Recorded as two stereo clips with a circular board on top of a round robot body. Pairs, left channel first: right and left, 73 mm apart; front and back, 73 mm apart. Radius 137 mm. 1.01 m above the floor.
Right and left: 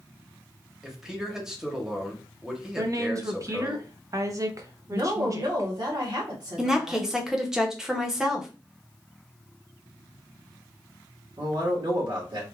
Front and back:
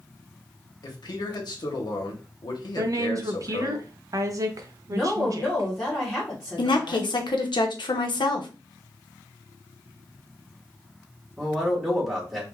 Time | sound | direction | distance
0.8 | a man speaking | 5° left | 1.0 m
2.8 | a woman speaking | 135° left | 0.5 m
4.9 | a woman speaking | 85° left | 1.3 m
6.6 | a woman speaking | 5° left | 0.7 m
11.4 | a man speaking | 90° left | 1.5 m